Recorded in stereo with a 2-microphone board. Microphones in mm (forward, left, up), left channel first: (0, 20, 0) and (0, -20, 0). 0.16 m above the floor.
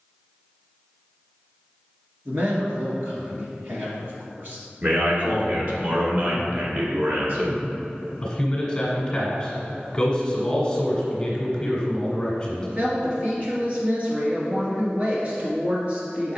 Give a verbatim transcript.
May I call here tomorrow night and give your answer?" A few minutes after taps, ghosts of all sorts began to appear from all directions. He felt the featureless misery of one who wakes towards the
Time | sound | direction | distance
2.2 | a man speaking | 50° right (ahead or behind) | 2.5 m
4.8 | a man speaking | 55° right (ahead or behind) | 1.8 m
8.2 | a man speaking | 20° left (ahead or behind) | 1.6 m
12.6 | a woman speaking | 45° right (ahead or behind) | 2 m